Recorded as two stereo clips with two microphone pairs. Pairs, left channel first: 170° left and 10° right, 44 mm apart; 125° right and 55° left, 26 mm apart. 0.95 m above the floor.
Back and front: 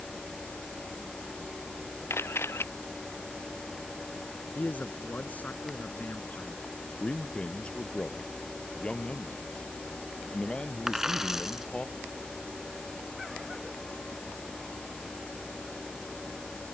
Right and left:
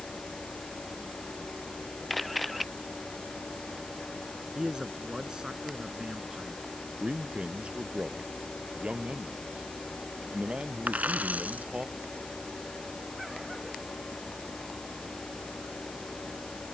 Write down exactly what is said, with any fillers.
He is a bloodsucker and a vampire. Green things were growing, young onions, and the man who was eating them talked.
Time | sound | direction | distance
2.1 | a camera shutter | 150° left | ?
4.5 | a man speaking | 120° left | ?
7.0 | a man speaking | 105° left | ?
10.9 | a dropped coin | 70° left | ?